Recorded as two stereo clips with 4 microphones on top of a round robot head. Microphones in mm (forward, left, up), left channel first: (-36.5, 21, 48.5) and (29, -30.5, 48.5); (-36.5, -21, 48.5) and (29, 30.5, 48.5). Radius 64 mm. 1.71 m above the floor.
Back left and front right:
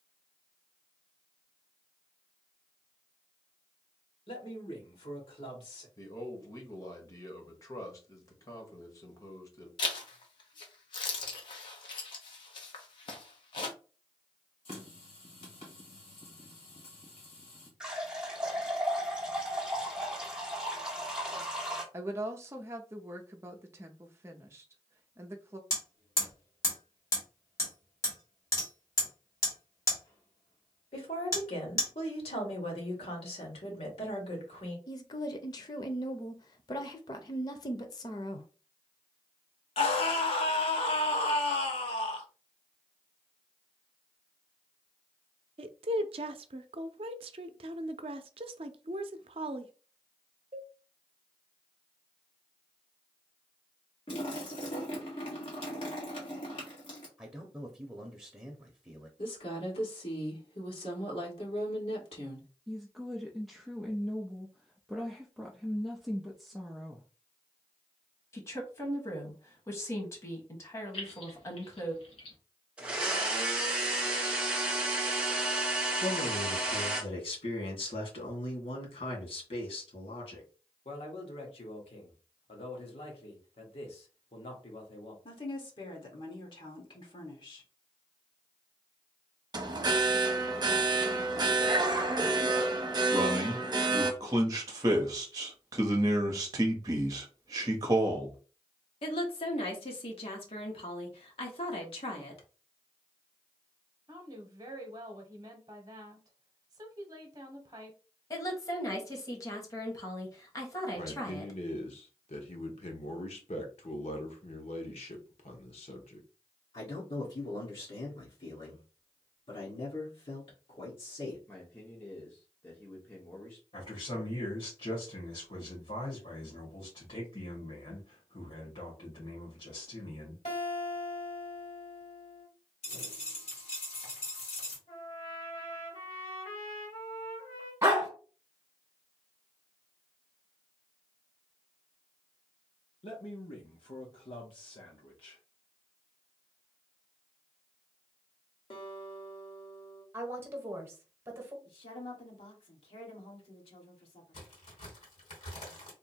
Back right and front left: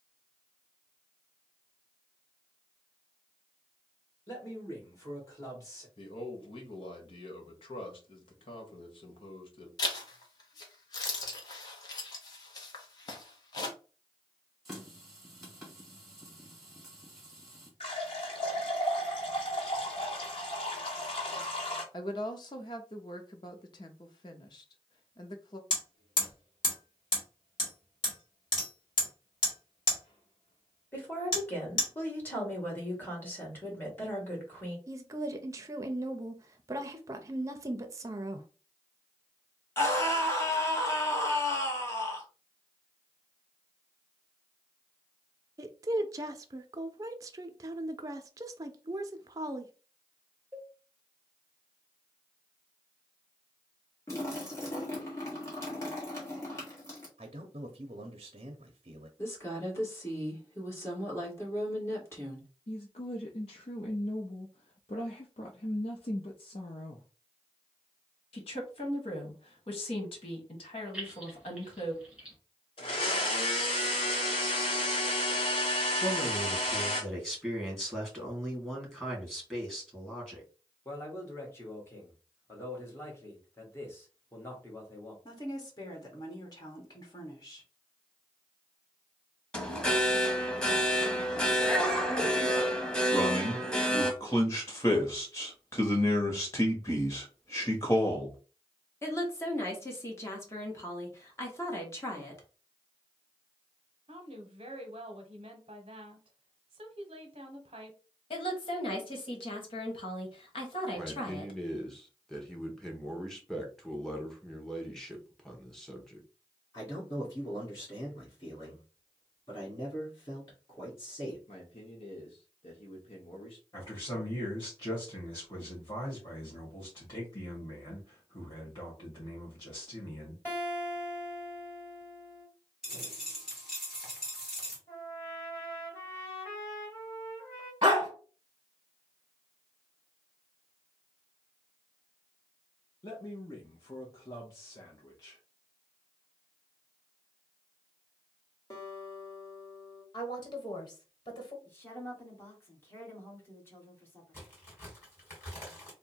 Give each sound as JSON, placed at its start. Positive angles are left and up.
{"t": 4.3, "sound": "a man speaking", "azimuth_deg": 165, "distance_m": 2.0}
{"t": 6.0, "sound": "a man speaking", "azimuth_deg": -165, "distance_m": 1.3}
{"t": 9.8, "sound": "a zipper", "azimuth_deg": 175, "distance_m": 0.8}
{"t": 14.7, "sound": "a running tap", "azimuth_deg": 125, "distance_m": 1.3}
{"t": 17.8, "sound": "a running tap", "azimuth_deg": -120, "distance_m": 1.1}
{"t": 21.9, "sound": "a woman speaking", "azimuth_deg": -100, "distance_m": 0.6}
{"t": 25.7, "sound": "hammering", "azimuth_deg": -170, "distance_m": 1.7}
{"t": 30.9, "sound": "a woman speaking", "azimuth_deg": 150, "distance_m": 2.0}
{"t": 34.9, "sound": "a woman speaking", "azimuth_deg": 95, "distance_m": 0.6}
{"t": 39.8, "sound": "a scream", "azimuth_deg": 155, "distance_m": 1.0}
{"t": 45.6, "sound": "a woman speaking", "azimuth_deg": -15, "distance_m": 0.5}
{"t": 50.5, "sound": "a cowbell", "azimuth_deg": -35, "distance_m": 0.7}
{"t": 54.1, "sound": "a splash", "azimuth_deg": 165, "distance_m": 1.6}
{"t": 57.2, "sound": "a man speaking", "azimuth_deg": 40, "distance_m": 0.7}
{"t": 59.2, "sound": "a woman speaking", "azimuth_deg": 155, "distance_m": 2.0}
{"t": 62.7, "sound": "a woman speaking", "azimuth_deg": -130, "distance_m": 0.5}
{"t": 68.3, "sound": "a woman speaking", "azimuth_deg": -160, "distance_m": 1.4}
{"t": 70.9, "sound": "keys jangling", "azimuth_deg": 125, "distance_m": 1.9}
{"t": 72.8, "sound": "a blender", "azimuth_deg": -115, "distance_m": 0.8}
{"t": 76.0, "sound": "a man speaking", "azimuth_deg": 135, "distance_m": 2.0}
{"t": 80.8, "sound": "a man speaking", "azimuth_deg": 155, "distance_m": 1.5}
{"t": 85.2, "sound": "a woman speaking", "azimuth_deg": 175, "distance_m": 1.6}
{"t": 89.5, "sound": "an alarm", "azimuth_deg": -65, "distance_m": 0.9}
{"t": 93.1, "sound": "a man speaking", "azimuth_deg": -85, "distance_m": 0.9}
{"t": 99.0, "sound": "a woman speaking", "azimuth_deg": 160, "distance_m": 1.3}
{"t": 104.1, "sound": "a woman speaking", "azimuth_deg": 10, "distance_m": 0.9}
{"t": 108.3, "sound": "a woman speaking", "azimuth_deg": -165, "distance_m": 1.4}
{"t": 111.0, "sound": "a man speaking", "azimuth_deg": 135, "distance_m": 0.9}
{"t": 116.7, "sound": "a man speaking", "azimuth_deg": 165, "distance_m": 1.6}
{"t": 121.5, "sound": "a man speaking", "azimuth_deg": -155, "distance_m": 1.0}
{"t": 123.7, "sound": "a man speaking", "azimuth_deg": 170, "distance_m": 1.9}
{"t": 130.4, "sound": "a guitar", "azimuth_deg": 145, "distance_m": 2.5}
{"t": 132.8, "sound": "a dropped coin", "azimuth_deg": 130, "distance_m": 2.5}
{"t": 134.9, "sound": "a trumpet", "azimuth_deg": 160, "distance_m": 3.0}
{"t": 137.8, "sound": "a dog barking", "azimuth_deg": 10, "distance_m": 1.5}
{"t": 143.0, "sound": "a man speaking", "azimuth_deg": 165, "distance_m": 0.8}
{"t": 148.7, "sound": "a guitar", "azimuth_deg": 170, "distance_m": 1.5}
{"t": 150.1, "sound": "a woman speaking", "azimuth_deg": -100, "distance_m": 1.2}
{"t": 151.7, "sound": "a woman speaking", "azimuth_deg": 155, "distance_m": 1.6}
{"t": 154.3, "sound": "a crack", "azimuth_deg": 155, "distance_m": 2.5}